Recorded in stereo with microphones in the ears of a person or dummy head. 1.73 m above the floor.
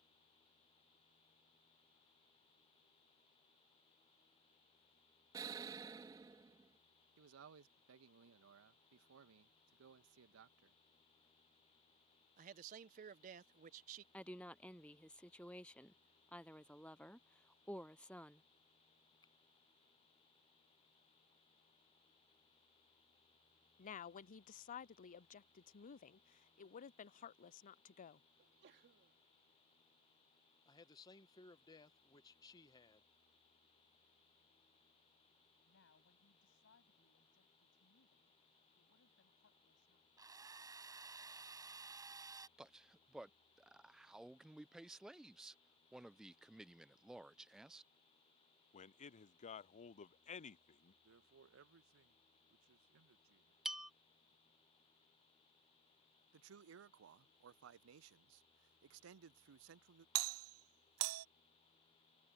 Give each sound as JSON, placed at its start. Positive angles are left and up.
{"t": 5.3, "sound": "an explosion", "side_deg": -20}
{"t": 7.2, "sound": "a man speaking", "side_deg": -80}
{"t": 12.4, "sound": "a man speaking", "side_deg": -45}
{"t": 14.1, "sound": "a woman speaking", "side_deg": 5}
{"t": 19.2, "sound": "a finger snap", "side_deg": 20}
{"t": 23.8, "sound": "a woman speaking", "side_deg": 40}
{"t": 28.4, "sound": "a sneeze", "side_deg": -60}
{"t": 30.6, "sound": "a man speaking", "side_deg": 25}
{"t": 35.7, "sound": "a woman speaking", "side_deg": 60}
{"t": 40.2, "sound": "a drill", "side_deg": -15}
{"t": 42.6, "sound": "a man speaking", "side_deg": -5}
{"t": 48.7, "sound": "a man speaking", "side_deg": 35}
{"t": 51.0, "sound": "a man speaking", "side_deg": -65}
{"t": 53.6, "sound": "a bell", "side_deg": 0}
{"t": 56.3, "sound": "a man speaking", "side_deg": -70}
{"t": 60.1, "sound": "a doorbell", "side_deg": -90}